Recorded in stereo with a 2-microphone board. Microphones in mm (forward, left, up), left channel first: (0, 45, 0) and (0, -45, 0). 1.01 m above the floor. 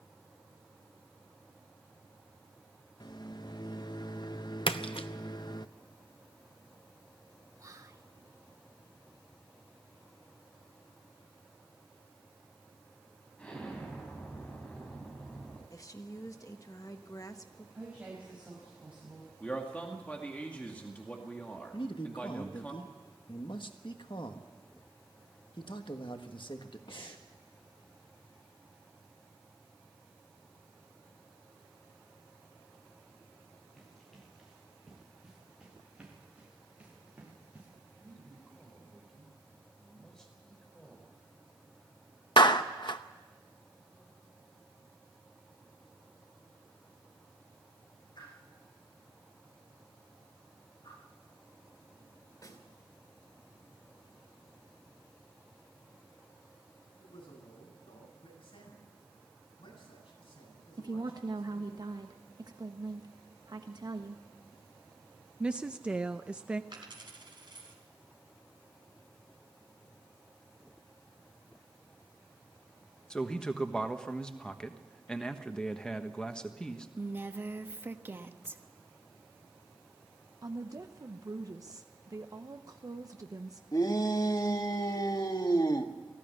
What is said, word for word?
She used a dried grass. We are thumbed by the ages into what we are. You need to be and calm, no con- You must be calm. He talked aloud for the sake of it. If you want to know how he died, explain Link. I can tell you. Missus Dale is thank... So he took a bottle from his pocket, and after they had had a glass apiece... Never forget. On the death of Brutus, they all clothed themselves...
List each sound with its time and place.
3.0 s a microwave: 50° left (ahead or behind), 0.5 m
4.7 s a splash: 75° left (ahead or behind), 0.9 m
7.6 s whispering: 35° right (ahead or behind), 0.9 m
13.4 s an explosion: 10° left (ahead or behind), 4.5 m
15.7 s a woman speaking: 40° left (ahead or behind), 1.3 m
17.8 s a woman speaking: 15° right (ahead or behind), 5 m
19.4 s a man speaking: 15° left (ahead or behind), 2 m
21.7 s a man speaking: 65° left (ahead or behind), 1.4 m
26.9 s breathing: 65° left (ahead or behind), 1.8 m
33.8 s running footsteps: centre (ahead or behind), 7.5 m; by 37.7 s 20° right (ahead or behind), 7.5 m
38.0 s a man speaking: 5° left (ahead or behind), 5 m
42.4 s a clap: 55° left (ahead or behind), 0.9 m
48.1 s a whoosh: 55° left (ahead or behind), 9 m
52.4 s a snare drum: 45° left (ahead or behind), 3 m
57.0 s a man speaking: 80° left, 8.5 m
60.8 s a woman speaking: 50° right (ahead or behind), 1.3 m
65.4 s a woman speaking: 10° right (ahead or behind), 0.6 m
66.7 s a dropped coin: 60° right (ahead or behind), 3.5 m
73.1 s a man speaking: 10° left (ahead or behind), 1.3 m
77.0 s a woman speaking: 25° right (ahead or behind), 1.2 m
80.4 s a woman speaking: 40° right (ahead or behind), 0.9 m
83.7 s a shout: 50° left (ahead or behind), 1.7 m